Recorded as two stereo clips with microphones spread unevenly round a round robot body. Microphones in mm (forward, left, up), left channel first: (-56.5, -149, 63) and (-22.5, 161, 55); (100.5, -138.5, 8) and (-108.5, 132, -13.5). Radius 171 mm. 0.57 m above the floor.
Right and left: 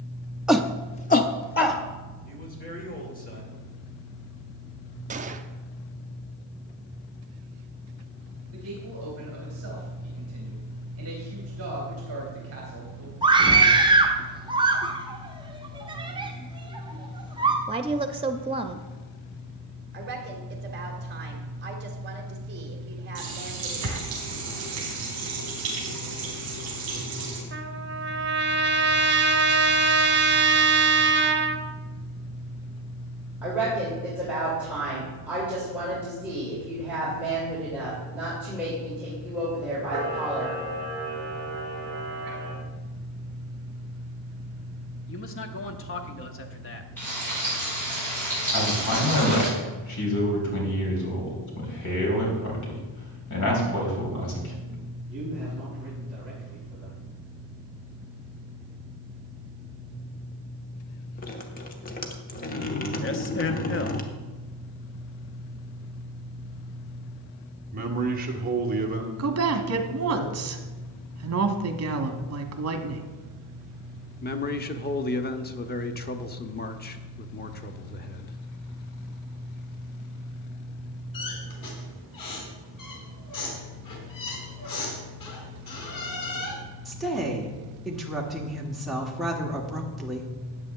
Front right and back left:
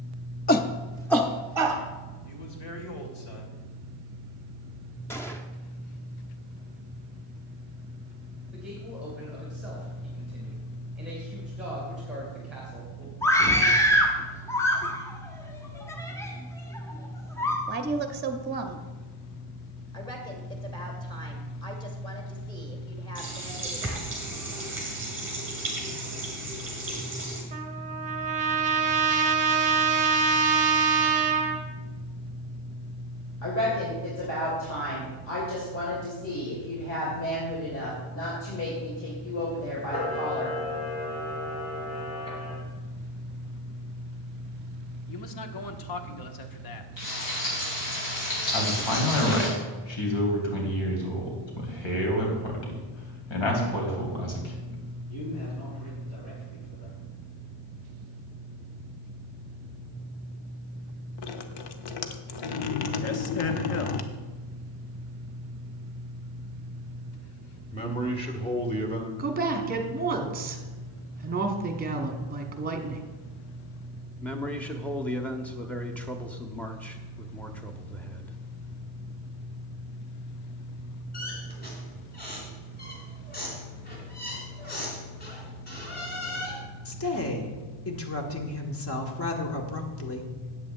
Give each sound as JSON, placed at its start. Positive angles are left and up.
{"t": 0.5, "sound": "a shout", "azimuth_deg": 0, "distance_m": 0.7}
{"t": 2.2, "sound": "a man speaking", "azimuth_deg": -35, "distance_m": 2.5}
{"t": 5.1, "sound": "a gunshot", "azimuth_deg": 30, "distance_m": 0.6}
{"t": 8.5, "sound": "a man speaking", "azimuth_deg": 40, "distance_m": 2.5}
{"t": 13.2, "sound": "a scream", "azimuth_deg": 30, "distance_m": 1.1}
{"t": 17.7, "sound": "a woman speaking", "azimuth_deg": 140, "distance_m": 0.7}
{"t": 19.9, "sound": "a woman speaking", "azimuth_deg": 25, "distance_m": 2.0}
{"t": 23.1, "sound": "a running tap", "azimuth_deg": 45, "distance_m": 4.5}
{"t": 27.5, "sound": "a trumpet", "azimuth_deg": 80, "distance_m": 1.0}
{"t": 33.4, "sound": "a woman speaking", "azimuth_deg": 0, "distance_m": 2.5}
{"t": 39.9, "sound": "a camera shutter", "azimuth_deg": 20, "distance_m": 4.0}
{"t": 45.1, "sound": "a man speaking", "azimuth_deg": -55, "distance_m": 1.1}
{"t": 47.0, "sound": "frying", "azimuth_deg": -10, "distance_m": 6.0}
{"t": 48.5, "sound": "a man speaking", "azimuth_deg": -60, "distance_m": 3.5}
{"t": 55.1, "sound": "a man speaking", "azimuth_deg": -15, "distance_m": 5.5}
{"t": 61.2, "sound": "dripping", "azimuth_deg": -35, "distance_m": 0.9}
{"t": 63.0, "sound": "a man speaking", "azimuth_deg": -70, "distance_m": 0.8}
{"t": 67.7, "sound": "a man speaking", "azimuth_deg": 25, "distance_m": 1.6}
{"t": 69.2, "sound": "a woman speaking", "azimuth_deg": 75, "distance_m": 1.4}
{"t": 74.2, "sound": "a man speaking", "azimuth_deg": -140, "distance_m": 1.0}
{"t": 81.1, "sound": "a squeak", "azimuth_deg": -115, "distance_m": 3.5}
{"t": 86.8, "sound": "a woman speaking", "azimuth_deg": -5, "distance_m": 1.5}